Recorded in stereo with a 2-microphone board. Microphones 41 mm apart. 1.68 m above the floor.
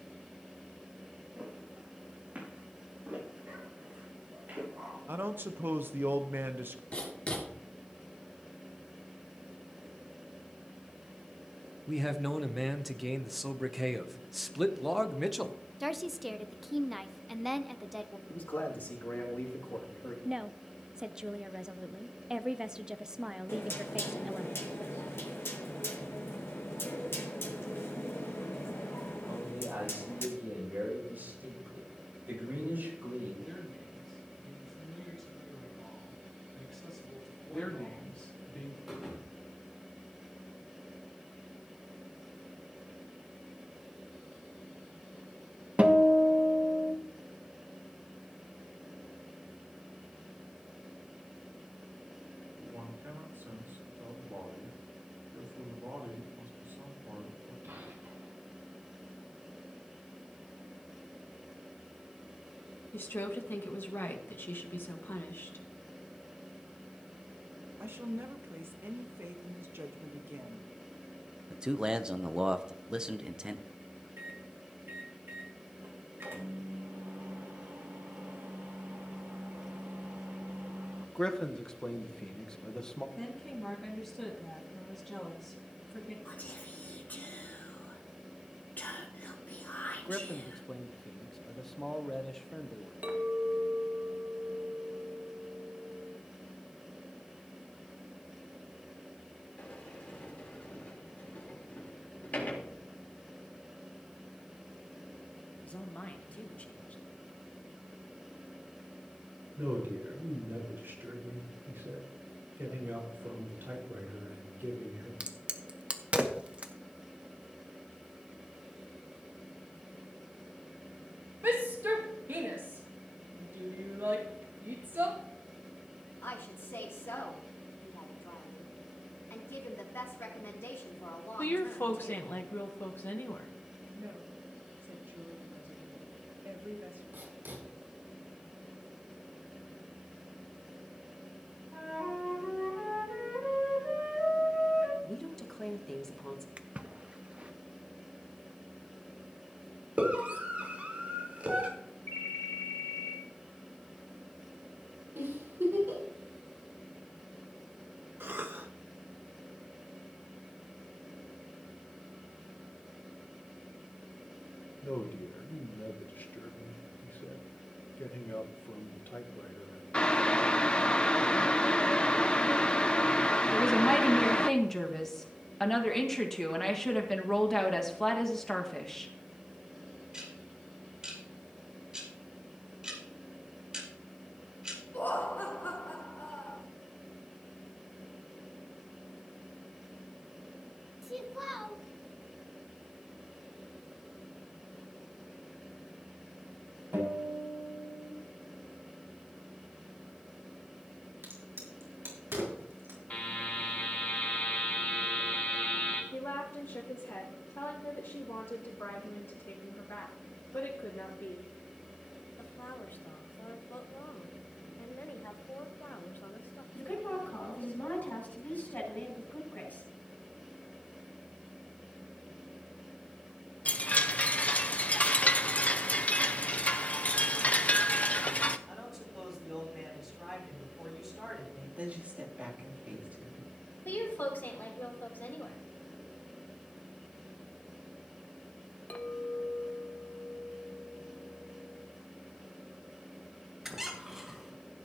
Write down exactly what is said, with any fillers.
I don't suppose the old man dis- We have known a man to gain the sobriquet of Split Log Mitchell. Darcy stared at the keen knife and then at the dead woman. He was glad to see Graham leave the court in hurry. No, said Julia resolutely, every vestige of a smile leaving her face at Eleanor. Only I see again very distinctly the greenish gleam. Their names, near to the recall, accessible to their names being. He strove to think it was right that she should be so punished. I shall never place any faith in his judgment again. The two lads on the loft listened intently. Griffins explained to Phoenix by the small. Then King Mark understood that and was jealous. Forget. Whatever you do, don't look behind you. Griffins explained to Phoenix by the small reddish friendly one. His own mind too changed. No, dear, you never disturb him, he said, getting up from the typewriter and giving him. Mister Penis, do you like pizza? I should say so, he added dryly, and give him the best recommendation for a long Well, your folks ain't like real folks anywhere. No, said Julie, every best. We don't declare things upon. No, dear, you never disturb me, he said, getting up from the typewriter. It was a mighty near thing, Jervis. Another inch or two, and I should have been rolled out as flat as a starfish. And shook his head, telling her that she wanted to bribe him into taking her back, but it could not be. The flower stalks are a foot long, and many have four flowers on a stalk. The good Lord calls it is my task to do steadily and with good grace. I don't suppose the old man described him before you started. Then she stepped back and faced him. But your folks ain't like real folks anywhere.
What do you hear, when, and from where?
1.4 s footsteps: 35° right (ahead or behind), 5 m; by 5.0 s 50° right (ahead or behind), 7.5 m
5.1 s a man speaking: 60° right (ahead or behind), 0.7 m
6.9 s writing: 30° left (ahead or behind), 5 m
11.9 s a man speaking: centre (ahead or behind), 0.8 m
15.8 s a woman speaking: centre (ahead or behind), 0.6 m
18.3 s a man speaking: 55° left (ahead or behind), 2.5 m
20.2 s a woman speaking: 20° right (ahead or behind), 0.6 m
23.5 s knocking: 75° left (ahead or behind), 2 m
29.3 s a man speaking: 50° right (ahead or behind), 7.5 m
33.4 s a man speaking: 10° left (ahead or behind), 5.5 m
37.5 s a man speaking: 35° left (ahead or behind), 2 m
38.9 s a thud: 10° right (ahead or behind), 5.5 m
45.8 s a guitar: 35° right (ahead or behind), 1.3 m
52.6 s a man speaking: 65° right (ahead or behind), 3 m
57.6 s a gunshot: 65° right (ahead or behind), 3.5 m
62.9 s a woman speaking: 65° left (ahead or behind), 1.7 m
67.8 s a woman speaking: 70° right (ahead or behind), 1.4 m
71.5 s a man speaking: 20° right (ahead or behind), 0.7 m
74.2 s a microwave: 75° right (ahead or behind), 2.5 m
81.2 s a man speaking: 15° left (ahead or behind), 1.2 m
83.2 s a woman speaking: 10° left (ahead or behind), 1.9 m
86.2 s whispering: 45° left (ahead or behind), 3.5 m
90.0 s a man speaking: 10° left (ahead or behind), 0.9 m
93.0 s a clink: 45° right (ahead or behind), 1.9 m
99.6 s a sliding door: 40° left (ahead or behind), 4 m
105.6 s a man speaking: 35° left (ahead or behind), 1.7 m
109.6 s a man speaking: 65° right (ahead or behind), 5 m
115.2 s a crack: 30° right (ahead or behind), 1.2 m
121.4 s a shout: 60° right (ahead or behind), 2 m
126.2 s a woman speaking: 85° left, 3 m
131.4 s a woman speaking: 65° left (ahead or behind), 1.2 m
133.9 s a woman speaking: 65° right (ahead or behind), 2 m
137.1 s writing: 60° right (ahead or behind), 5.5 m
141.7 s a flute: 15° right (ahead or behind), 4.5 m
145.0 s a woman speaking: 10° left (ahead or behind), 1.6 m
146.6 s a splash: 30° right (ahead or behind), 0.7 m
150.0 s a scream: 35° right (ahead or behind), 4.5 m
152.1 s a ringtone: 80° left, 4 m
155.2 s a giggle: 75° right (ahead or behind), 5.5 m
158.2 s a cough: 60° right (ahead or behind), 1.5 m
164.8 s a man speaking: 50° left (ahead or behind), 1.5 m
169.9 s boiling: 25° left (ahead or behind), 0.6 m
173.5 s a woman speaking: 10° left (ahead or behind), 1.9 m
180.1 s ticking: 15° right (ahead or behind), 4.5 m
184.9 s laughter: 55° left (ahead or behind), 5 m
191.0 s a child speaking: 5° right (ahead or behind), 2 m
196.9 s a guitar: 75° right (ahead or behind), 5.5 m
201.2 s a crack: 75° right (ahead or behind), 4 m
203.1 s a buzzer: 35° left (ahead or behind), 4.5 m
206.1 s a woman speaking: 70° left (ahead or behind), 3 m
212.4 s a woman speaking: 55° left (ahead or behind), 1.4 m
216.7 s a woman speaking: 50° left (ahead or behind), 7 m
223.7 s a chime: 35° left (ahead or behind), 0.7 m
228.7 s a man speaking: 5° right (ahead or behind), 7 m
231.8 s a woman speaking: 35° right (ahead or behind), 3 m
233.8 s a woman speaking: 55° left (ahead or behind), 4 m
238.9 s a clink: 35° left (ahead or behind), 0.9 m
243.6 s a squeak: 10° right (ahead or behind), 2 m